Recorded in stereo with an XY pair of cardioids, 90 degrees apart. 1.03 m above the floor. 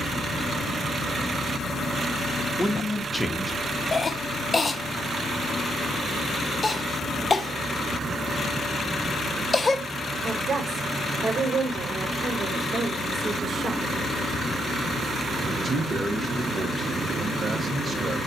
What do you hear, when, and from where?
2.6 s a man speaking: 10° left, 1.3 m
3.9 s a cough: 30° left, 1.1 m
10.2 s a woman speaking: 50° right, 2.5 m
15.5 s a man speaking: 35° right, 1.5 m